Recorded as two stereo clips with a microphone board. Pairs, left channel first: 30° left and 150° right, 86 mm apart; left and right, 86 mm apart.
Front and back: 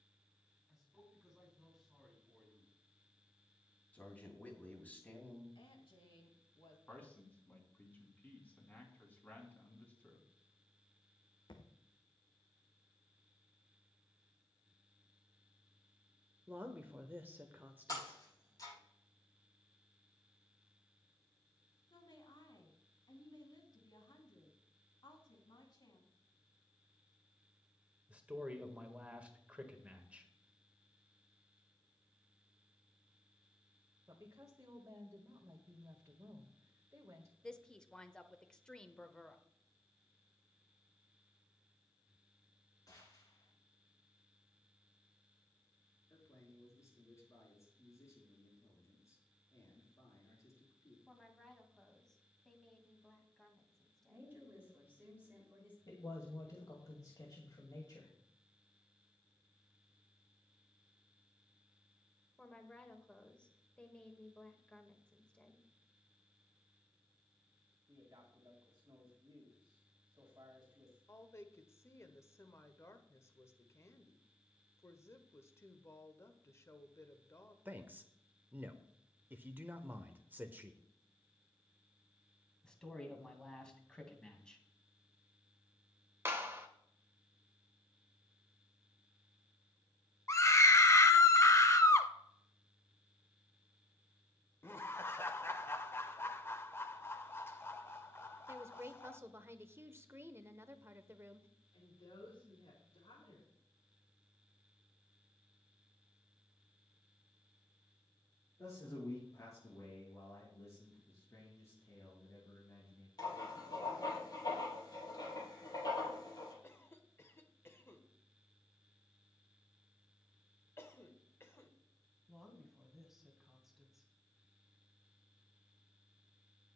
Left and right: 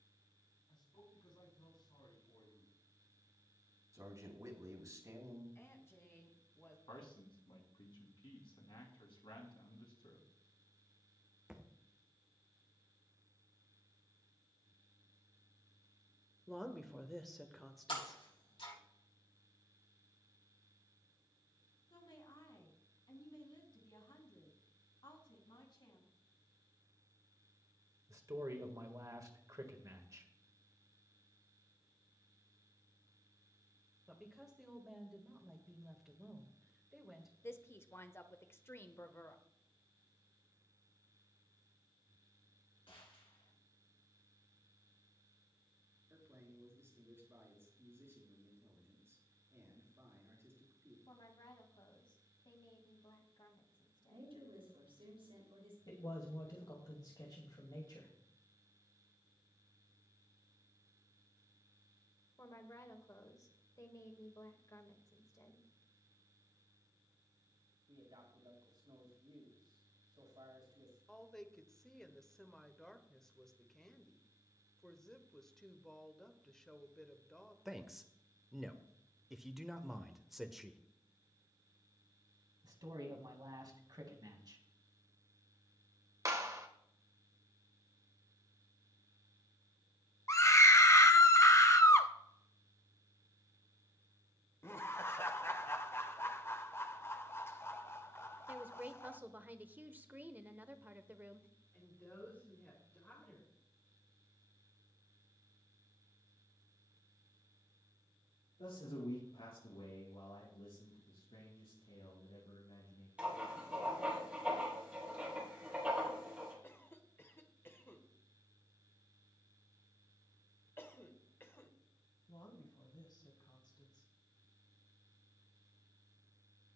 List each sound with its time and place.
0.7 s a man speaking: 120° left, 7 m
3.9 s a man speaking: 40° right, 3 m
5.5 s a woman speaking: 30° left, 2.5 m
6.9 s a man speaking: 100° left, 3.5 m
11.5 s a thud: 5° right, 1.6 m
16.5 s a woman speaking: 175° left, 0.9 m
17.9 s breaking glass: 80° left, 7 m
21.9 s a woman speaking: 60° left, 3.5 m
28.1 s a man speaking: 85° right, 1.6 m
34.1 s a woman speaking: 175° right, 1.6 m
37.4 s a woman speaking: 100° left, 0.9 m
42.9 s a gunshot: 75° left, 3 m
46.1 s a man speaking: 25° right, 6.5 m
51.1 s a woman speaking: 115° left, 2.5 m
54.1 s a woman speaking: 80° right, 6.5 m
55.9 s a man speaking: 65° left, 2 m
62.4 s a woman speaking: 100° left, 1.7 m
67.9 s a man speaking: 100° right, 3.5 m
71.1 s a woman speaking: 10° left, 1.1 m
77.7 s a man speaking: 175° right, 0.8 m
82.6 s a man speaking: 50° right, 2.5 m
86.2 s a clap: 110° right, 1.4 m
90.3 s a scream: 60° left, 1.0 m
94.6 s laughter: 65° left, 0.9 m
98.5 s a woman speaking: 135° right, 0.8 m
101.7 s a woman speaking: 20° left, 4.5 m
108.6 s a man speaking: 85° left, 5.5 m
113.2 s writing: 15° right, 5 m
116.6 s a cough: 55° left, 1.3 m
122.3 s a woman speaking: 125° left, 2.5 m